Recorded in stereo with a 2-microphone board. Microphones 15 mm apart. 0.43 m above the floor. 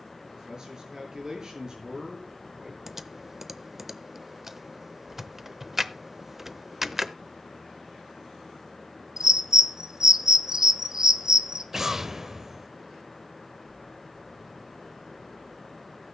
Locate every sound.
0.2 s a man speaking: 45° right (ahead or behind), 6.5 m
2.9 s typing on a keyboard: 25° right (ahead or behind), 0.7 m
9.2 s a bird: 40° right (ahead or behind), 0.9 m
11.7 s an explosion: 25° right (ahead or behind), 0.5 m